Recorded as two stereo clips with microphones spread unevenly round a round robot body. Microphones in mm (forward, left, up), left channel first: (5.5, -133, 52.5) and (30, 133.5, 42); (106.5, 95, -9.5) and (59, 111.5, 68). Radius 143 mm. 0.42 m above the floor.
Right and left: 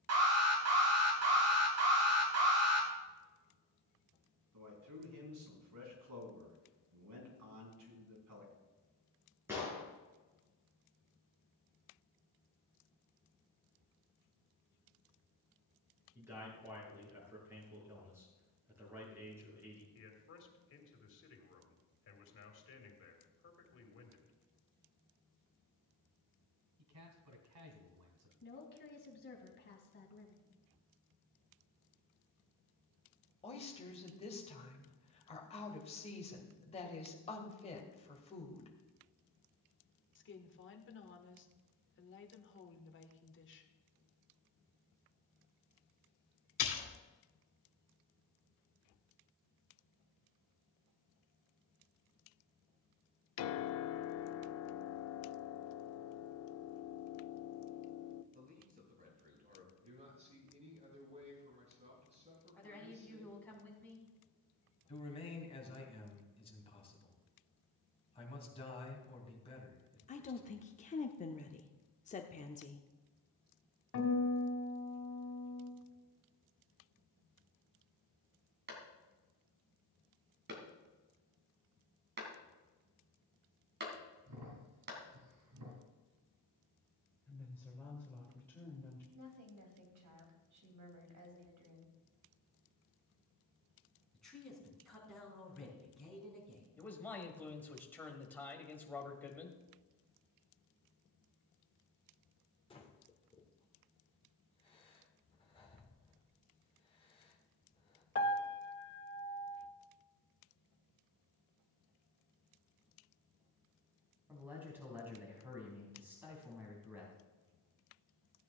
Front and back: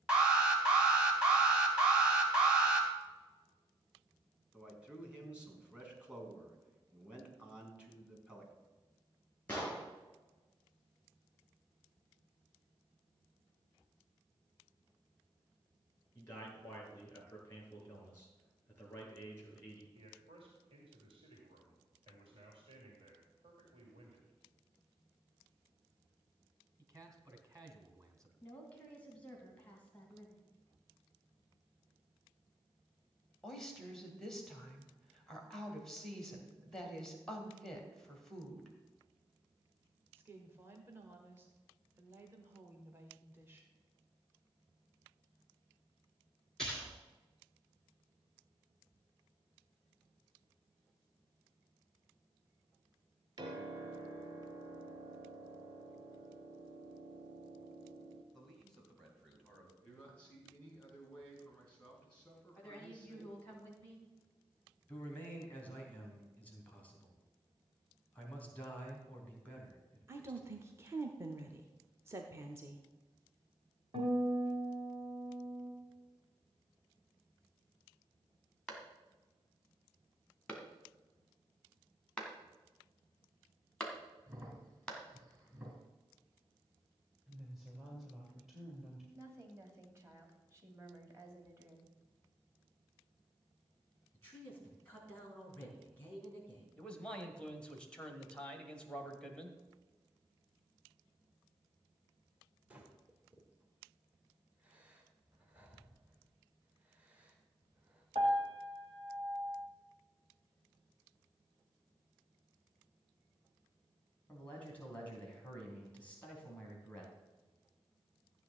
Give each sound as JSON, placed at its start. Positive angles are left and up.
{"t": 0.1, "sound": "an alarm", "azimuth_deg": 60, "distance_m": 2.5}
{"t": 4.5, "sound": "a man speaking", "azimuth_deg": 70, "distance_m": 4.0}
{"t": 9.5, "sound": "an explosion", "azimuth_deg": 5, "distance_m": 6.0}
{"t": 16.1, "sound": "a man speaking", "azimuth_deg": 5, "distance_m": 6.5}
{"t": 19.9, "sound": "a man speaking", "azimuth_deg": -130, "distance_m": 2.5}
{"t": 26.8, "sound": "a man speaking", "azimuth_deg": 110, "distance_m": 3.0}
{"t": 28.4, "sound": "a woman speaking", "azimuth_deg": -45, "distance_m": 3.0}
{"t": 33.4, "sound": "a woman speaking", "azimuth_deg": -30, "distance_m": 2.5}
{"t": 40.1, "sound": "a woman speaking", "azimuth_deg": -75, "distance_m": 1.5}
{"t": 46.6, "sound": "a splash", "azimuth_deg": -95, "distance_m": 2.0}
{"t": 53.4, "sound": "a piano", "azimuth_deg": -110, "distance_m": 0.6}
{"t": 58.3, "sound": "a man speaking", "azimuth_deg": 25, "distance_m": 4.0}
{"t": 59.8, "sound": "a man speaking", "azimuth_deg": 20, "distance_m": 5.5}
{"t": 62.5, "sound": "a woman speaking", "azimuth_deg": -10, "distance_m": 4.5}
{"t": 64.9, "sound": "a man speaking", "azimuth_deg": -25, "distance_m": 3.0}
{"t": 70.1, "sound": "a woman speaking", "azimuth_deg": -50, "distance_m": 0.8}
{"t": 73.9, "sound": "a guitar", "azimuth_deg": -125, "distance_m": 2.5}
{"t": 78.7, "sound": "a clap", "azimuth_deg": 35, "distance_m": 2.5}
{"t": 84.3, "sound": "a crack", "azimuth_deg": 100, "distance_m": 3.5}
{"t": 87.3, "sound": "a woman speaking", "azimuth_deg": -15, "distance_m": 2.0}
{"t": 89.1, "sound": "a woman speaking", "azimuth_deg": 90, "distance_m": 3.0}
{"t": 94.1, "sound": "a man speaking", "azimuth_deg": -5, "distance_m": 4.5}
{"t": 96.8, "sound": "a man speaking", "azimuth_deg": -10, "distance_m": 1.9}
{"t": 102.7, "sound": "breathing", "azimuth_deg": -30, "distance_m": 1.9}
{"t": 108.2, "sound": "a piano", "azimuth_deg": -145, "distance_m": 1.3}
{"t": 114.3, "sound": "a man speaking", "azimuth_deg": 0, "distance_m": 4.0}